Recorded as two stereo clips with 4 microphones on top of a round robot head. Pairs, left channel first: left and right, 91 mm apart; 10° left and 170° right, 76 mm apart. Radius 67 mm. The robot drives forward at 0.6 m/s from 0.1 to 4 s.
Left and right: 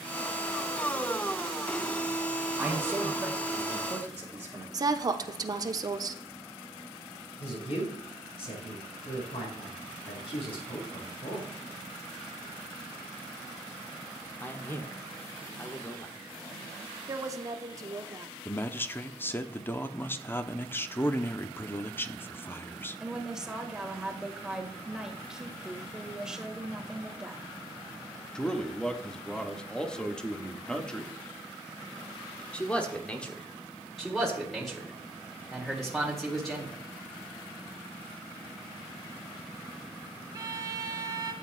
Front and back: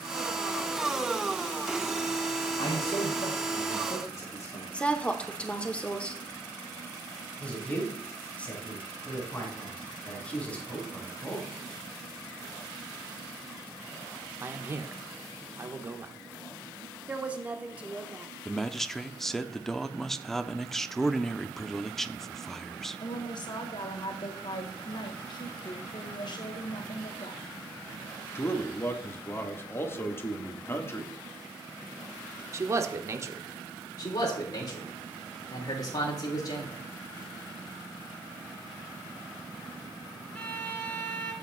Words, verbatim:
Serve hot with tomato sauce. Was it you? Said he, with a quiet laugh, that accuses both on the floor. I am here. I will go back. There was nothing to look at. The magistrate said the dog must have an extraordinary predilection for fires. And when they saw Galahad, they cried, "Knight, keep thee, for we are surely nothing but death." Surely luck has brought us also to a new country. She was good-natured. She was good-natured, and her despondency was genuine.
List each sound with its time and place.
2.6 s a man speaking: 15° right, 2.5 m; by 4.6 s 30° right, 1.7 m
4.7 s a woman speaking: 65° right, 1.0 m
7.4 s a man speaking: 80° left, 5 m
14.4 s a man speaking: 145° left, 1.2 m
17.1 s a woman speaking: 110° right, 0.9 m
18.4 s a man speaking: 90° left, 0.7 m
23.0 s a woman speaking: 10° right, 1.6 m
28.4 s a man speaking: 15° left, 1.3 m
32.5 s a man speaking: 165° left, 1.2 m
34.0 s a man speaking: 5° left, 1.8 m
40.3 s a violin: 60° right, 2.0 m